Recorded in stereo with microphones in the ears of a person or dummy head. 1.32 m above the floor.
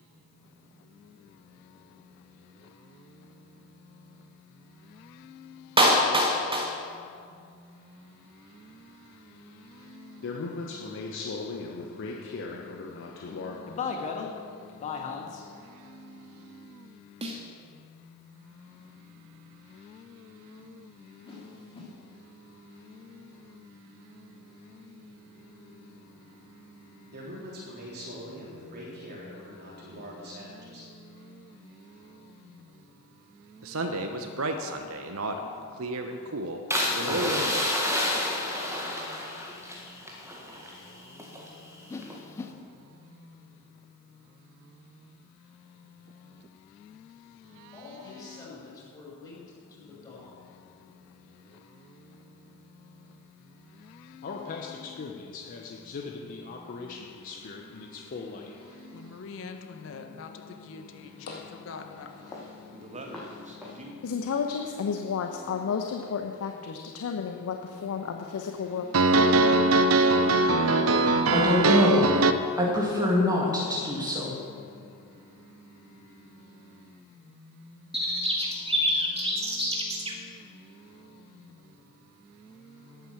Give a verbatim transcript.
Their movements were made slowly and with great care in order not to alarm. Goodbye, Gretel. Goodbye, Hans. Their movements were made slowly and with great care in order not to alarm the savages. The Sunday was a bright Sunday in autumn, clear and cool. Experience has exhibited the operation of the spirit in its full light. When Marie Antoinette mounted the guillotine, she forgot about her. The letter his intelligence and his wants are most important factors determining what the form of the physical world is. I don't know. I prefer not to do so.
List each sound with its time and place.
5.8 s a clap: 25° right (ahead or behind), 1.5 m
10.2 s a man speaking: 65° left (ahead or behind), 1.4 m
13.7 s a man speaking: 40° left (ahead or behind), 1.5 m
17.2 s a snare drum: 30° right (ahead or behind), 1.1 m
21.2 s a whoosh: 30° left (ahead or behind), 2.5 m
27.1 s a man speaking: 50° right (ahead or behind), 3.5 m
33.6 s a man speaking: 75° right (ahead or behind), 0.8 m
36.7 s a splash: 10° right (ahead or behind), 1.6 m
41.9 s a whoosh: 20° left (ahead or behind), 1.2 m
47.7 s a man speaking: 20° left (ahead or behind), 6 m
54.2 s a man speaking: 45° left (ahead or behind), 1.2 m
58.9 s a woman speaking: 70° left (ahead or behind), 1.6 m
61.3 s footsteps: 45° left (ahead or behind), 2 m; by 63.7 s centre (ahead or behind), 4 m
62.7 s a man speaking: 40° right (ahead or behind), 1.5 m
64.0 s a woman speaking: 85° left, 0.9 m
68.9 s a piano: 70° right (ahead or behind), 0.7 m
71.3 s a woman speaking: 20° right (ahead or behind), 1.9 m
77.9 s a bird: 30° right (ahead or behind), 1.1 m